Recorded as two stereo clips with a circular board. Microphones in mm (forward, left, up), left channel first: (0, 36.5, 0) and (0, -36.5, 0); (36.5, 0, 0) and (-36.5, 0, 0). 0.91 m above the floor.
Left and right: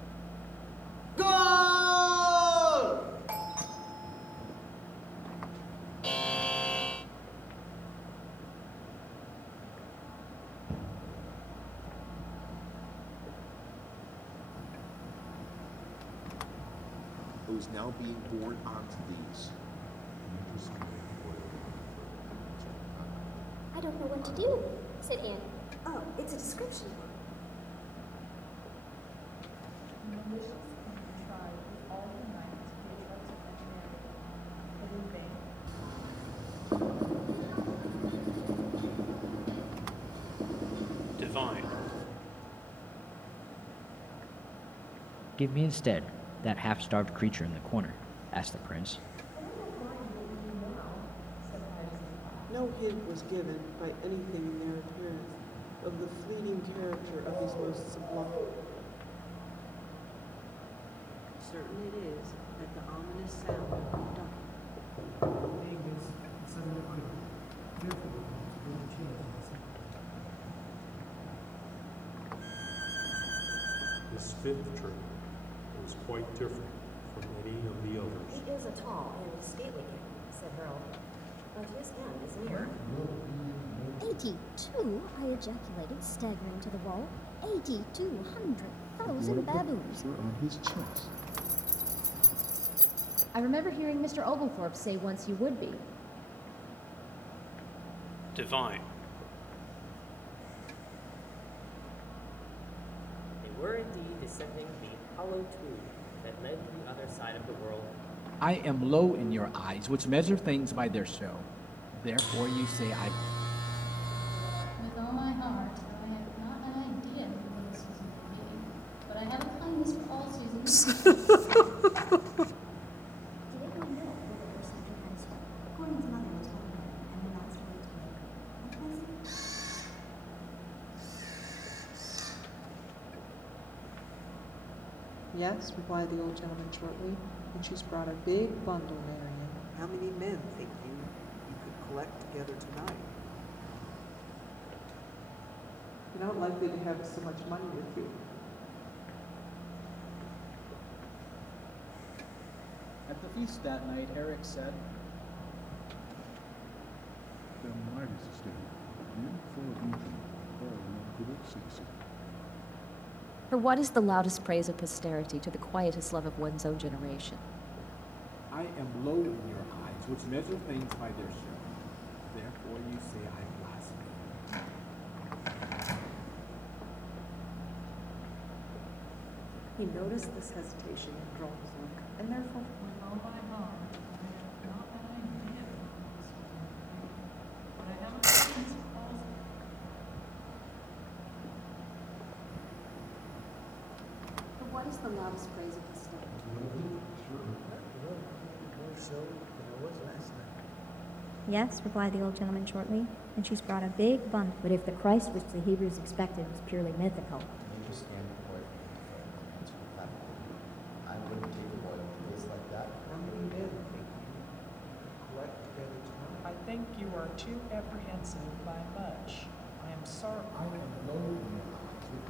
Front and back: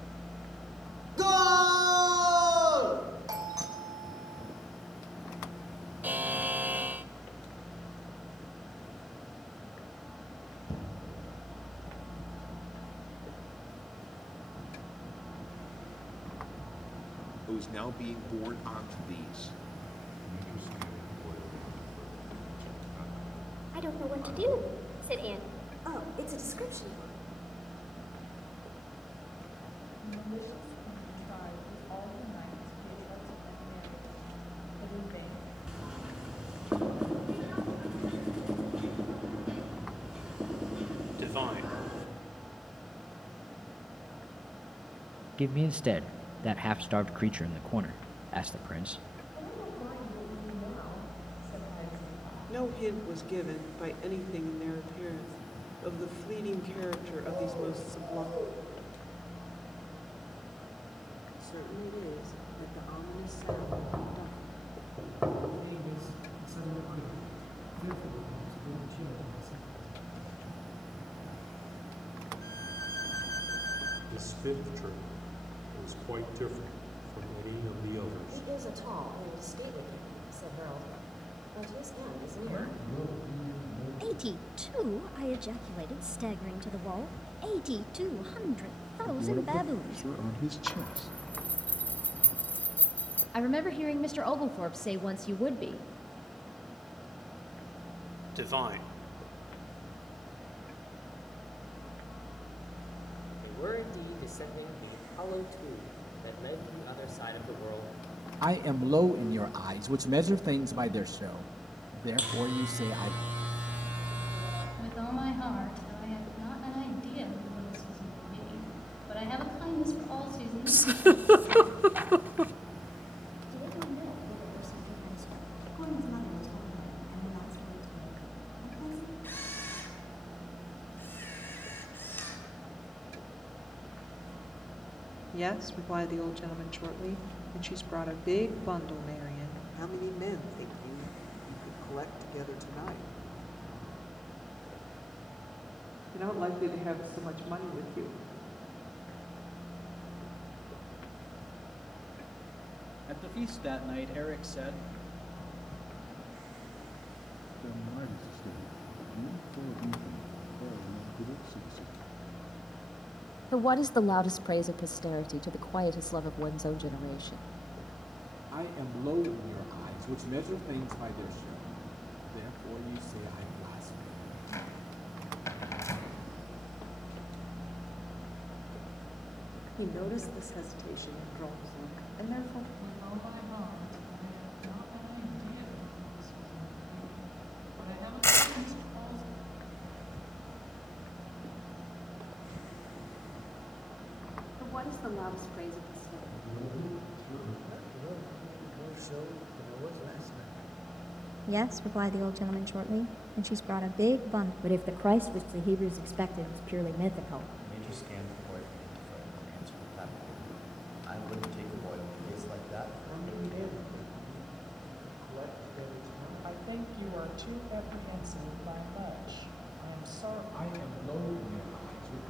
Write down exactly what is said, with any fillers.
Gol! Who's now being bored onto these. I don't know what to do, said Anne. Oh, it's a description book. Malicious and contrived is all the night to be a trusted veterinarian, but in vain. Divine. Give me instead that half-starved creature in the corner, asked the prince. No hint was given by anything in their appearance of the fleeting character of these most sublime. Certain it is that the ominous sound of Agnes suddenly quivered, fearful of his little children in the This fifth trick was quite different from any of the others. He is a tall and stately king, said Harold. But his end is near. Eighty-two, I ejaculated, staggering to the wall. Eighty-two hundred thousand baboons. On his chest. I remember hearing Mister Oglethorpe say once you would be. Divine. They were indeed descending the hollow tube that led to the other side of the world. I am low in your eyes, which measure things by their show. Therefore you say I... With all my heart, I have not an idea of what this is, but I have a kindness for all seasons. Do you know whether there's something else? Gordon's mother was holding her, and the last words were unpleasant. Yes, replied the old gentleman shortly. And she's brought a big bundle, Marion. How many men, think you, you could collect together tonight? You're not likely to have so much money with you. At the feast that night, Eric said, For what is the loudest praise of posterity to the quietest love of one's own generation? I am low in your eyes, which measure things by their show. Therefore you say I blaspheme. He noticed this hesitation in Droll's look, and therefore, with all my heart, I have not an idea of this is but I have a sense of also. What is the loudest phrase of the story? More so than it was last night. Yes, replied the old gentleman shortly, and she's brought a big bundle. But if the Christ which the Hebrews expected was purely mythical, maybe stand before it and I wouldn't take a boy with a face like that. I think you are too apprehensive by much. I am sorry. I am low in your eyes.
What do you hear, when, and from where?
1.2 s a shout: 155° right, 4 m; by 3.0 s 175° right, 5 m
3.3 s a doorbell: 150° right, 5 m
6.0 s a buzzer: 150° left, 0.7 m
10.7 s an explosion: 20° right, 6.5 m
17.5 s a man speaking: 75° right, 1.7 m
20.2 s a man speaking: 110° right, 6.5 m
23.7 s a woman speaking: 110° right, 3 m
25.9 s a woman speaking: 135° left, 3.5 m
30.0 s a woman speaking: 45° right, 4 m
35.7 s knocking: 100° right, 7.5 m
41.2 s a man speaking: 140° right, 1.3 m
45.4 s a man speaking: 140° left, 0.7 m
49.4 s a woman speaking: 50° left, 4.5 m
52.5 s a woman speaking: 85° right, 2.5 m
57.2 s a bird: 145° left, 8.5 m
61.4 s a woman speaking: 10° left, 3 m
63.5 s knocking: 100° left, 4 m
65.6 s a man speaking: 140° left, 8.5 m
72.4 s a violin: 35° left, 2.0 m
74.1 s a man speaking: 140° left, 3 m
78.3 s a woman speaking: 150° right, 4.5 m
82.5 s a man speaking: 60° left, 5.5 m
84.0 s a woman speaking: 100° left, 0.7 m
89.0 s a man speaking: 90° right, 1.2 m
90.7 s a zipper: 65° right, 1.4 m
93.3 s a woman speaking: 80° right, 1.0 m
98.3 s a man speaking: 155° left, 0.9 m
103.4 s a man speaking: 35° left, 2.5 m
108.4 s a man speaking: 165° right, 0.8 m
112.2 s a buzzer: 110° left, 7 m
114.8 s a woman speaking: 75° left, 6.5 m
120.7 s a giggle: 120° left, 0.7 m
123.5 s a woman speaking: 140° right, 5 m
125.8 s a woman speaking: 45° left, 7.5 m
129.2 s a camera shutter: 60° right, 7 m
135.3 s a woman speaking: 85° left, 1.7 m
139.8 s a woman speaking: 40° right, 2.5 m
146.1 s a woman speaking: 115° left, 3 m
153.1 s a man speaking: 100° left, 1.9 m
157.6 s a man speaking: 5° right, 1.5 m
163.5 s a woman speaking: straight ahead, 0.8 m
168.5 s a man speaking: 145° left, 1.6 m
174.5 s a cupboard door: 45° left, 2.5 m
179.8 s a woman speaking: 40° left, 2.5 m
182.8 s a woman speaking: 145° right, 6.5 m
188.2 s tearing paper: 50° right, 1.8 m
194.6 s a woman speaking: 70° right, 2.5 m
196.3 s a man speaking: 5° right, 7 m
197.6 s a man speaking: 135° right, 3 m
201.5 s a woman speaking: 145° right, 1.0 m
204.6 s a woman speaking: 130° left, 0.9 m
207.6 s a man speaking: 95° left, 5 m
213.1 s a woman speaking: 150° left, 4.5 m
216.4 s a woman speaking: straight behind, 4.5 m
220.5 s a man speaking: 80° right, 5 m